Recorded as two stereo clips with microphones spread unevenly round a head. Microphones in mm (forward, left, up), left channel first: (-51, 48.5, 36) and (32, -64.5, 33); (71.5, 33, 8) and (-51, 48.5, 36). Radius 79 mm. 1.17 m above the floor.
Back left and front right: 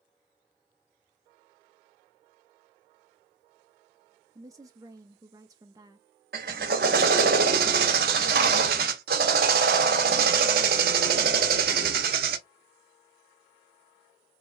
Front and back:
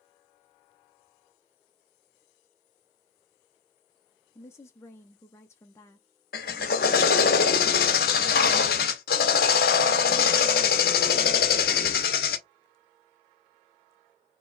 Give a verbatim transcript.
And this is Rain, who writes from that.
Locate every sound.
4.3 s a woman speaking: 10° right, 0.6 m
6.3 s a drill: 30° right, 0.9 m